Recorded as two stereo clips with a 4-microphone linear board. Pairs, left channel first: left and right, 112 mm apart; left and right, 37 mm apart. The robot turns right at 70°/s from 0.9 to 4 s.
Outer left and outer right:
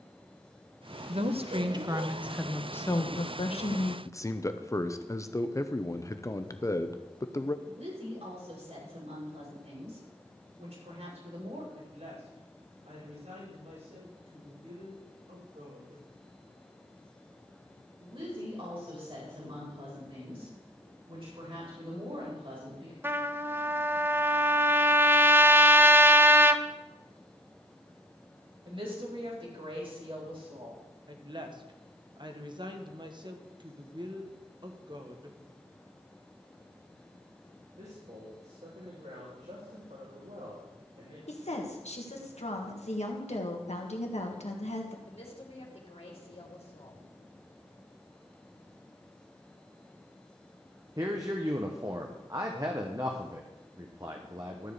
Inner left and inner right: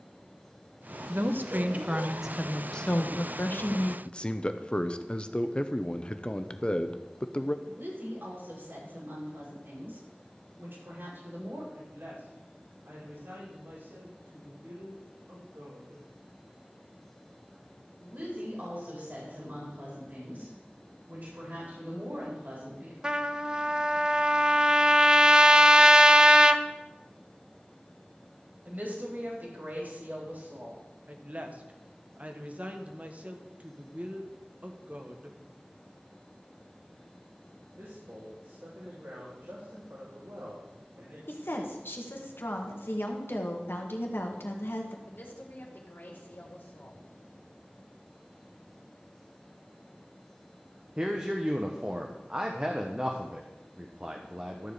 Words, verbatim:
Those strange garments had looked so refreshing. It seemed at first as though everyone had gone to bed, but the re- Lizzie also said some unpleasant things, which perhaps were the more that I have resigned myself to the will of God. Lizzie also said some unpleasant things, which perhaps were the more unpleasant things. The mystery of the Grey Seal was solved. At last, I had resigned myself to the will of God. This bowl stuck in the ground just in front of the well. He says she's as strong as a young doe bounding about on the heather. The mystery of the Grey Seal was solved. Here's your uniform. I've had enough of it, replied Gladwin.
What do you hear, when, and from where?
1.1 s a woman speaking: 95° right, 1.1 m; by 4.0 s 105° left, 1.1 m
4.0 s a man speaking: 25° left (ahead or behind), 0.8 m
7.7 s a woman speaking: 75° right (ahead or behind), 6.5 m
11.7 s a woman speaking: 85° right, 6.5 m
18.0 s a woman speaking: 50° right (ahead or behind), 3.5 m
23.0 s a trumpet: 20° right (ahead or behind), 0.6 m
28.6 s a woman speaking: 50° right (ahead or behind), 3.5 m
31.1 s a woman speaking: 40° right (ahead or behind), 1.4 m
37.8 s a man speaking: 85° right, 3 m
41.3 s a woman speaking: 80° left, 2 m
45.1 s a woman speaking: 60° left (ahead or behind), 3 m
51.0 s a man speaking: 30° right (ahead or behind), 1.1 m